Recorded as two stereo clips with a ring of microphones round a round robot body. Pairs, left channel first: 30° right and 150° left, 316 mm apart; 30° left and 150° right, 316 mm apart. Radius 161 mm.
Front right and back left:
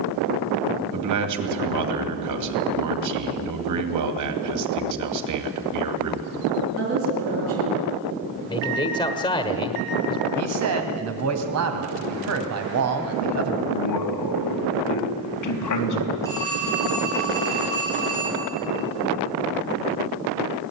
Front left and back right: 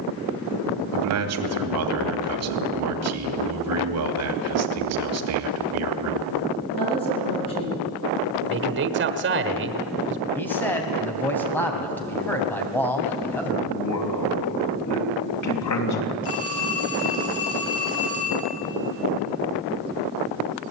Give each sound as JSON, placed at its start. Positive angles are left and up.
{"t": 0.9, "sound": "a man speaking", "azimuth_deg": 175, "distance_m": 2.5}
{"t": 6.8, "sound": "a woman speaking", "azimuth_deg": 105, "distance_m": 8.0}
{"t": 8.5, "sound": "a man speaking", "azimuth_deg": -105, "distance_m": 1.3}
{"t": 10.3, "sound": "a man speaking", "azimuth_deg": 115, "distance_m": 3.0}
{"t": 13.7, "sound": "a man speaking", "azimuth_deg": 0, "distance_m": 3.5}
{"t": 16.2, "sound": "a phone ringing", "azimuth_deg": 50, "distance_m": 8.0}